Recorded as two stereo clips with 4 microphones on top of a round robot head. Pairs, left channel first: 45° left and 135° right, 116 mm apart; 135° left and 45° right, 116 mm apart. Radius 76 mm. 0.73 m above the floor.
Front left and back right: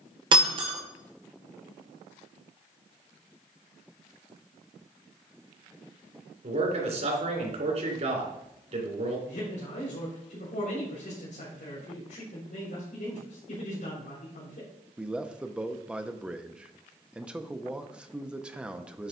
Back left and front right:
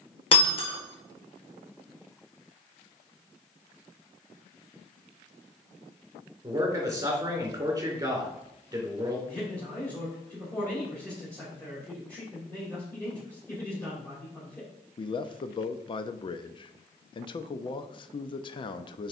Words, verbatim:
The work of a suffering and tortured God. Did the world hypnotize or to perform any persistent psychotherapeutic treatment may thus be dangerous if it is done by the unfit. We left the boat by the bridge and took a walk through the town to a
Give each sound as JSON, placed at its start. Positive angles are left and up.
{"t": 0.3, "sound": "breaking glass", "azimuth_deg": 180, "distance_m": 1.8}
{"t": 6.4, "sound": "a man speaking", "azimuth_deg": -110, "distance_m": 3.0}
{"t": 9.3, "sound": "a man speaking", "azimuth_deg": 60, "distance_m": 3.5}
{"t": 15.0, "sound": "a man speaking", "azimuth_deg": 150, "distance_m": 0.7}